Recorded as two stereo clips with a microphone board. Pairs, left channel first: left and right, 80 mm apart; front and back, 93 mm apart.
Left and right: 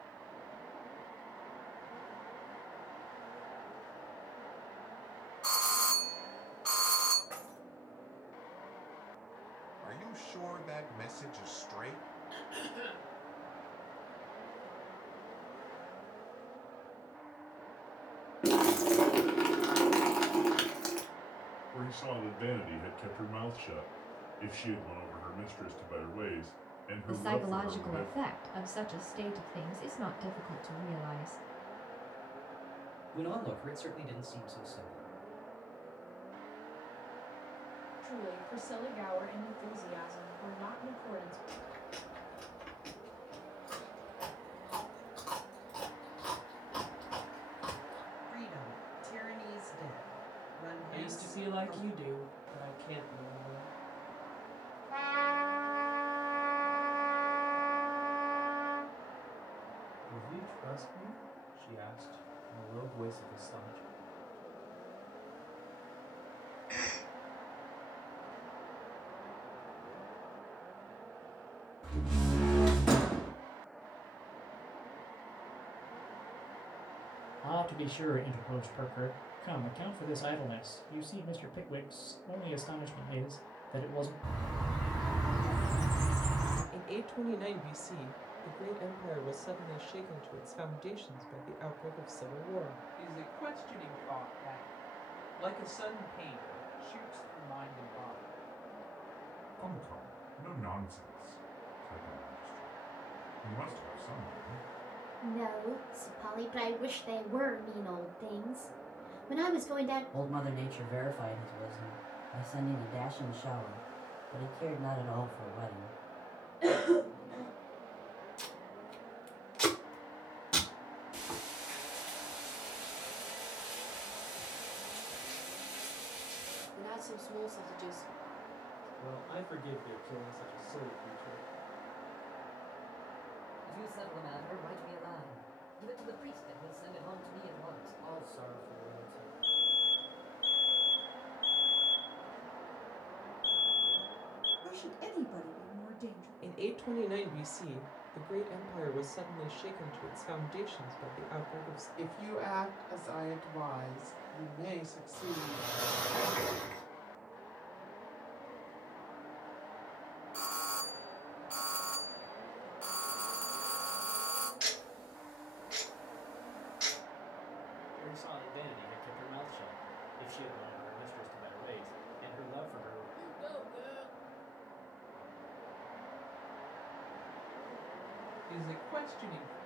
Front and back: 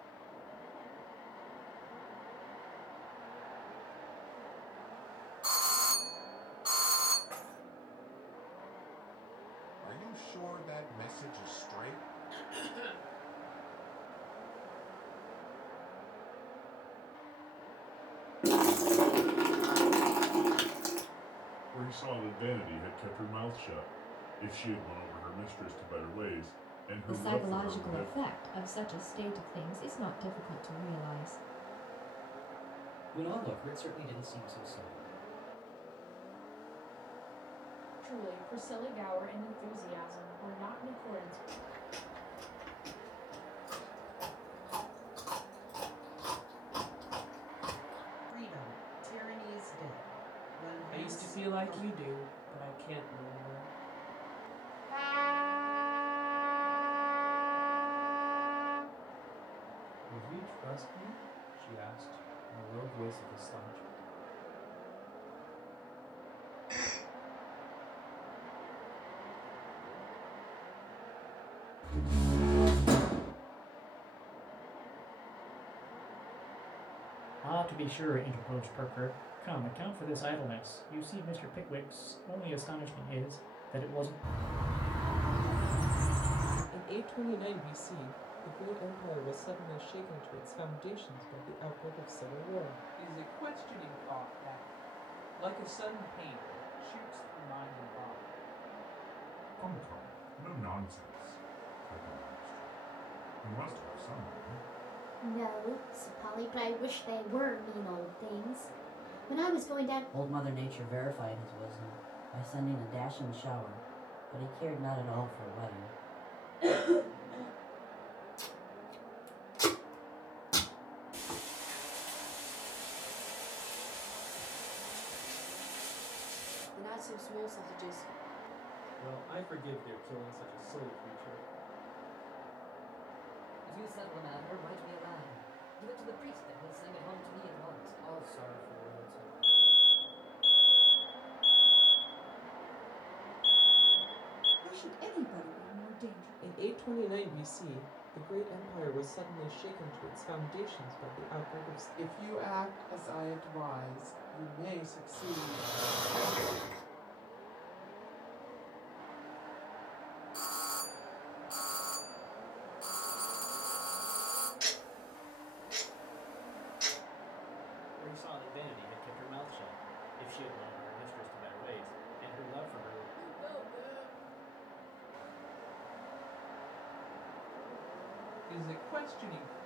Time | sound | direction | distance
5.4 | a doorbell | 170° left | 1.4 m
7.3 | keys jangling | 130° right | 0.7 m
9.8 | a man speaking | 5° right | 0.6 m
12.3 | throat clearing | 145° right | 1.2 m
18.4 | a splash | 165° left | 0.7 m
21.7 | a man speaking | 160° left | 1.1 m
27.1 | a woman speaking | 15° right | 0.7 m
33.1 | a man speaking | 170° left | 1.1 m
38.0 | a woman speaking | 170° left | 1.4 m
41.5 | chewing | 165° left | 1.2 m
48.3 | a woman speaking | straight behind | 1.7 m
50.9 | a woman speaking | 120° right | 0.8 m
54.9 | a trumpet | 140° right | 1.7 m
60.1 | a man speaking | 145° right | 1.4 m
66.7 | a cough | 160° left | 0.7 m
71.8 | a door slam | 175° left | 1.2 m
77.4 | a man speaking | 70° left | 0.7 m
84.2 | a bird | 170° left | 2 m
86.7 | a woman speaking | 5° right | 0.5 m
93.0 | a woman speaking | 170° left | 0.9 m
99.6 | a man speaking | 150° left | 1.3 m
105.2 | a woman speaking | 25° right | 0.6 m
110.1 | a man speaking | 165° right | 1.5 m
116.6 | a cough | straight behind | 1.2 m
118.4 | tape being pulled | 15° left | 0.6 m
121.1 | frying | 160° right | 1.0 m
126.8 | a woman speaking | 130° right | 0.5 m
129.0 | a man speaking | 120° left | 1.0 m
133.7 | a man speaking | 120° right | 0.7 m
138.0 | a man speaking | 150° right | 1.4 m
139.4 | a fire alarm | 75° left | 0.6 m
144.6 | a woman speaking | 140° left | 0.7 m
146.4 | a woman speaking | 5° right | 0.5 m
152.0 | a woman speaking | straight behind | 1.2 m
155.1 | a whoosh | 160° left | 0.8 m
160.3 | a doorbell | 15° left | 0.7 m
164.6 | ticking | 165° right | 1.8 m
168.0 | a man speaking | 125° right | 0.6 m
173.2 | a child speaking | straight behind | 0.6 m
178.5 | a woman speaking | 130° right | 1.4 m